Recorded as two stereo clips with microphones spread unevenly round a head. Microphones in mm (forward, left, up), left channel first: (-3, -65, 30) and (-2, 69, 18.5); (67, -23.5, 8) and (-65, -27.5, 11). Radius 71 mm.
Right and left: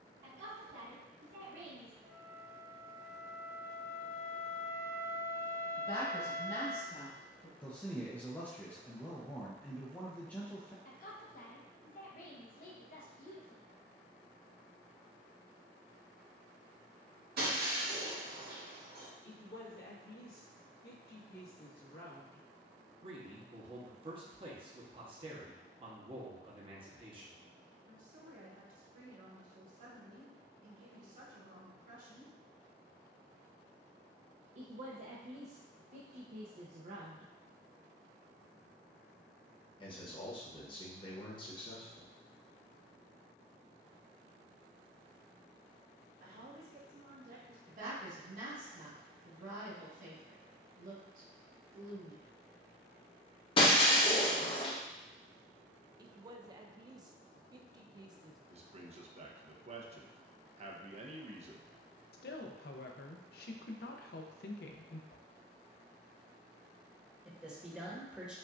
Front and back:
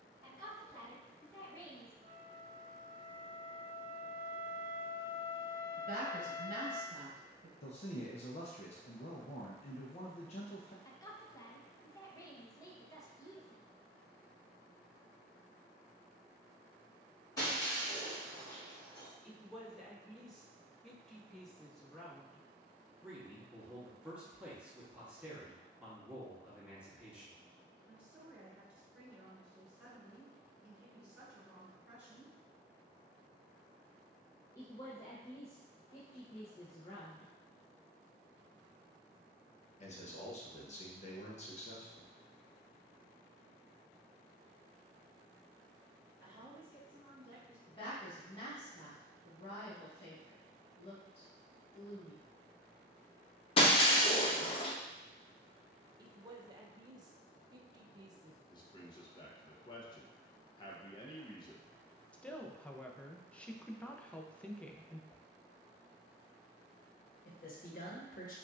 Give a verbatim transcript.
A campsite is amazing. Bacchus' mascot. Dulcinea is illustrious and well born, and of one of the gentle fa- A campsite is amazing. That's beautiful. It was at least fifty pieces round. Greeley will hold first place with posterity on roll of emancipation. I'm sorry I had to spring it on you so suddenly and give you such a wrong impression. It was at least fifty paces round. As has also been seen, they weren't successful. I always get some on deck for Bacchus' mascot, the rival favorite, looked gloomy. It was at least fifty paces. This brings us back to the question, have we any reason? Still, however, she could not help thinking. If this be done, perch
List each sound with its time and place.
0.2 s a woman speaking: 100° left, 1.7 m; by 1.9 s 70° left, 2 m
2.0 s a flute: 115° left, 1.3 m
5.8 s a woman speaking: 145° right, 1.0 m
7.6 s a man speaking: 10° right, 0.6 m
10.8 s a woman speaking: 65° right, 1.0 m
17.4 s breaking glass: 70° left, 1.8 m
19.2 s a woman speaking: 85° right, 1.4 m
23.0 s a man speaking: 100° left, 0.9 m
27.9 s a woman speaking: 100° left, 1.4 m
34.5 s a woman speaking: 65° left, 0.6 m
39.8 s a man speaking: 35° right, 1.1 m
46.2 s a woman speaking: 105° left, 2.0 m
47.7 s a woman speaking: 60° left, 1.4 m
53.6 s breaking glass: 40° right, 0.6 m
56.0 s a woman speaking: 130° left, 0.5 m
58.5 s a man speaking: 60° left, 0.7 m
62.1 s a woman speaking: 80° right, 0.6 m
65.1 s a whoosh: 55° right, 0.6 m
67.2 s a man speaking: 10° left, 1.1 m